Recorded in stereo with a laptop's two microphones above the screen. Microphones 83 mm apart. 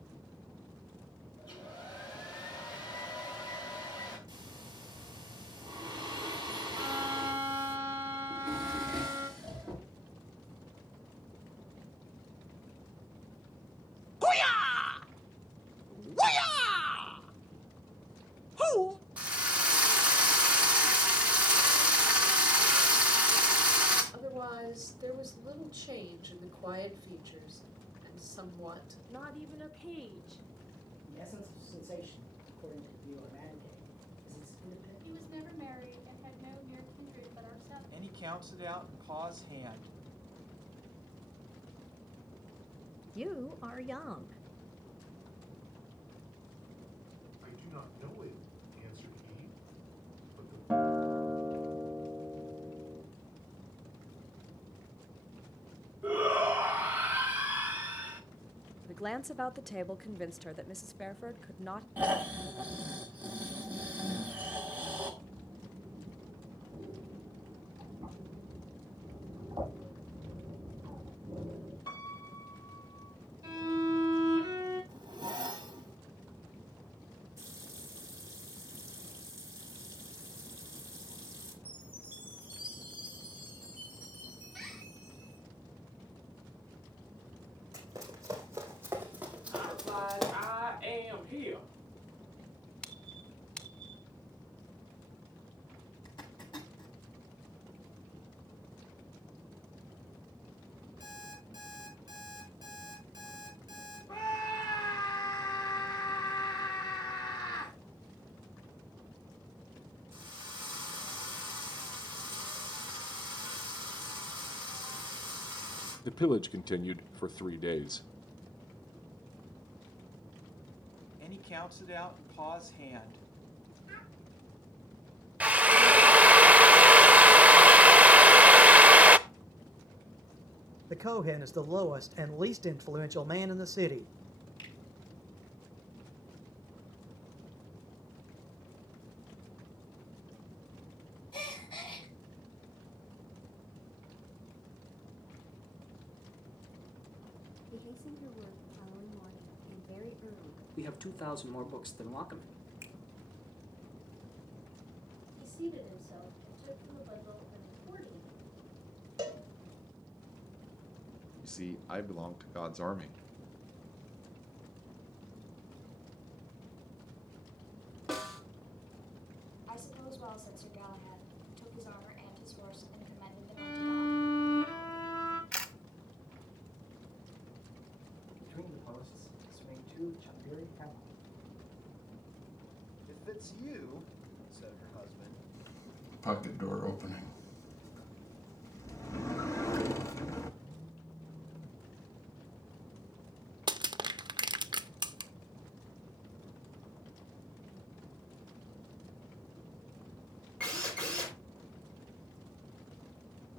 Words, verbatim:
There was little change in the quiet features, and somewhat... Not even a page. The essence of sensation, according to the view of Manday, is its independence. He was never married and had no near kindred but ourselves. And he counts it out in Pa's hand. You are young. I do not know it, answered he, but the... The glance about the table convinced her that Missus Fairford could not... The pillage continued for three days. And he counts it out in Pa's hand. The Kohen is the lowest and least influential man in the city. We have two thousand more books than Wackerman. He seated himself and took from the bundle an accordion. You see, I belong to God's army. I suppose well, said Sir Galahad, took his armor and his horse and commended them unto God. Between the posts swing two Chandiri camels. If it's you, said her husband. Pocket door opening.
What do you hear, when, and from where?
1.4 s a hair dryer: 55° left (ahead or behind), 4.5 m
4.3 s breathing: 50° right (ahead or behind), 8.5 m
6.8 s a violin: 35° right (ahead or behind), 1.5 m
8.3 s a drawer: 5° left (ahead or behind), 6 m
14.2 s a shout: 5° left (ahead or behind), 0.5 m
19.2 s a drill: 20° right (ahead or behind), 2 m
24.1 s a woman speaking: 50° right (ahead or behind), 2.5 m
29.1 s a woman speaking: 5° left (ahead or behind), 1.7 m
31.1 s a man speaking: 20° left (ahead or behind), 3 m
35.0 s a woman speaking: 30° right (ahead or behind), 3.5 m
37.9 s a man speaking: 60° right (ahead or behind), 1.8 m
43.1 s a woman speaking: 5° right (ahead or behind), 0.7 m
47.4 s a man speaking: 20° right (ahead or behind), 9.5 m
50.7 s a guitar: 15° right (ahead or behind), 1.5 m
56.0 s a shout: 25° right (ahead or behind), 1.8 m
58.9 s a woman speaking: 5° left (ahead or behind), 0.6 m
62.0 s snoring: 20° right (ahead or behind), 1.7 m
65.2 s breathing: 45° right (ahead or behind), 8 m
71.9 s a piano: 70° left (ahead or behind), 3 m
73.4 s a violin: 45° right (ahead or behind), 6.5 m
74.9 s a zipper: 60° right (ahead or behind), 2 m
77.4 s a running tap: 35° right (ahead or behind), 2 m
81.7 s a chime: 25° right (ahead or behind), 8 m
84.5 s a bird: centre (ahead or behind), 1.2 m
87.7 s running footsteps: 45° right (ahead or behind), 3.5 m; by 90.5 s 10° left (ahead or behind), 2 m
89.5 s a woman speaking: 20° right (ahead or behind), 6.5 m
92.8 s a squeak: 10° left (ahead or behind), 1.0 m
96.0 s a zipper: 75° left (ahead or behind), 7 m
101.0 s an alarm clock: 55° right (ahead or behind), 8.5 m
104.1 s a scream: 65° left (ahead or behind), 1.5 m
110.1 s a drill: 35° right (ahead or behind), 7.5 m
116.0 s a man speaking: 60° left (ahead or behind), 0.7 m
121.2 s a man speaking: 55° left (ahead or behind), 2 m
123.9 s a child speaking: 75° left (ahead or behind), 6.5 m
125.4 s a drill: 15° right (ahead or behind), 0.5 m
130.9 s a man speaking: 40° right (ahead or behind), 0.7 m
134.6 s a finger snap: 85° left, 5 m
141.3 s a gasp: 85° left, 5.5 m
147.7 s a woman speaking: 45° left (ahead or behind), 1.7 m
150.8 s a man speaking: 75° left (ahead or behind), 2 m
152.8 s a finger snap: 35° right (ahead or behind), 1.0 m
155.4 s a woman speaking: 40° right (ahead or behind), 7.5 m
159.2 s a cowbell: 50° right (ahead or behind), 2 m
161.4 s a man speaking: 10° left (ahead or behind), 0.6 m
168.1 s a snare drum: centre (ahead or behind), 1.7 m
169.7 s a woman speaking: 75° left (ahead or behind), 7.5 m
173.6 s a violin: 60° left (ahead or behind), 2.5 m
175.5 s a camera shutter: 15° left (ahead or behind), 1.0 m
178.4 s a man speaking: 75° left (ahead or behind), 4.5 m
183.1 s a man speaking: 60° left (ahead or behind), 1.8 m
185.5 s a sliding door: 40° left (ahead or behind), 0.9 m
190.6 s a phone buzzing: 50° left (ahead or behind), 3.5 m
193.7 s crushing: 65° right (ahead or behind), 0.6 m
200.6 s a drill: 15° left (ahead or behind), 3.5 m